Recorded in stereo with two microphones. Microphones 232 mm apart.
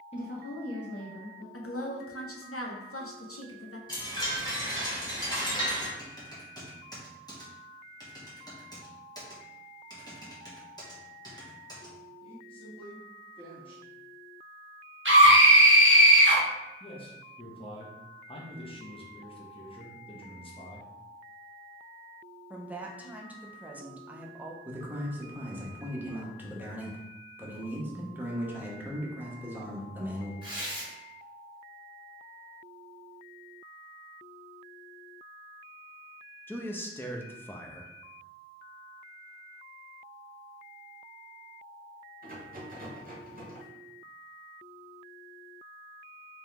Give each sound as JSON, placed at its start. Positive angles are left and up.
{"t": 0.1, "sound": "a woman speaking", "side_deg": 25, "distance_m": 0.5}
{"t": 1.5, "sound": "a woman speaking", "side_deg": 70, "distance_m": 0.6}
{"t": 3.9, "sound": "a chime", "side_deg": 20, "distance_m": 1.2}
{"t": 6.0, "sound": "typing on a keyboard", "side_deg": 15, "distance_m": 1.2}
{"t": 12.2, "sound": "a woman speaking", "side_deg": 20, "distance_m": 1.4}
{"t": 15.1, "sound": "a scream", "side_deg": -55, "distance_m": 1.0}
{"t": 16.8, "sound": "a man speaking", "side_deg": 25, "distance_m": 0.9}
{"t": 22.5, "sound": "a woman speaking", "side_deg": -5, "distance_m": 0.5}
{"t": 24.6, "sound": "a man speaking", "side_deg": -10, "distance_m": 0.9}
{"t": 30.4, "sound": "tearing paper", "side_deg": -20, "distance_m": 1.5}
{"t": 36.5, "sound": "a man speaking", "side_deg": 10, "distance_m": 0.5}
{"t": 42.2, "sound": "a rattle", "side_deg": -40, "distance_m": 1.0}